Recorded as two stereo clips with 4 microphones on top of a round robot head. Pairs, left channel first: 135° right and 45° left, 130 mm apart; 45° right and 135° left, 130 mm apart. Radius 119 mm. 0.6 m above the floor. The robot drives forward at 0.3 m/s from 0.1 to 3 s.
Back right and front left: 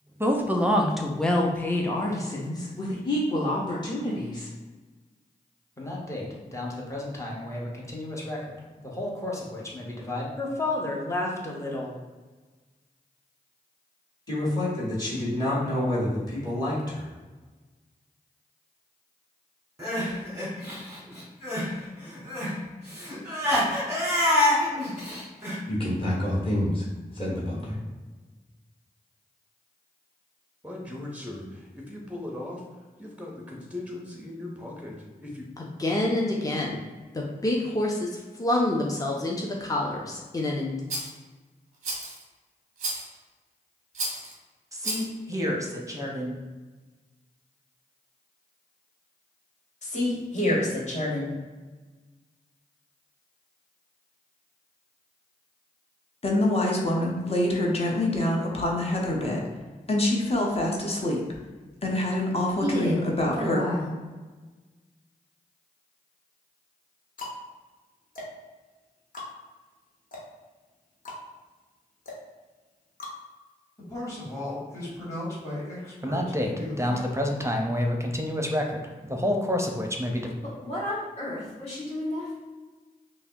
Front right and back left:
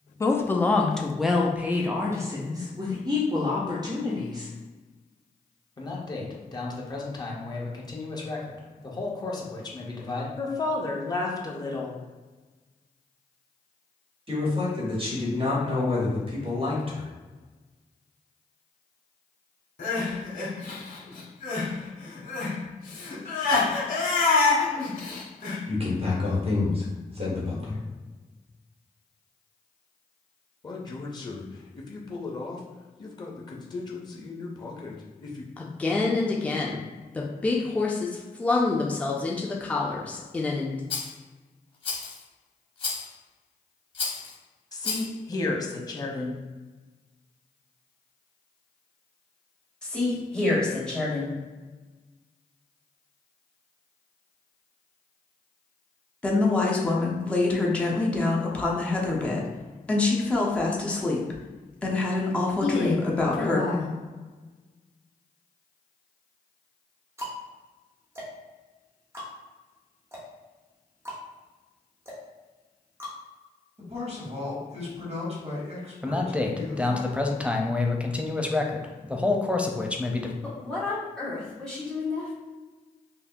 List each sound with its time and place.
0.2 s a woman speaking: 5° right, 0.7 m; by 4.5 s straight behind, 0.8 m
5.8 s a man speaking: 80° right, 1.0 m
10.4 s a woman speaking: 80° right, 0.8 m
14.3 s a man speaking: 170° left, 2.0 m
19.8 s crying: 30° right, 1.9 m
25.7 s a man speaking: straight behind, 1.6 m
30.6 s a man speaking: 30° right, 0.7 m
35.6 s a woman speaking: 115° right, 0.6 m
40.9 s a rattle: 5° left, 0.5 m
44.7 s a woman speaking: 5° right, 0.9 m
49.8 s a woman speaking: 125° right, 1.4 m
56.2 s a woman speaking: 120° right, 0.9 m
62.6 s a woman speaking: 20° right, 1.9 m
67.2 s ticking: 150° right, 0.9 m
73.8 s a man speaking: 160° left, 1.9 m
76.0 s a man speaking: 70° left, 0.6 m
80.4 s a woman speaking: 135° right, 1.5 m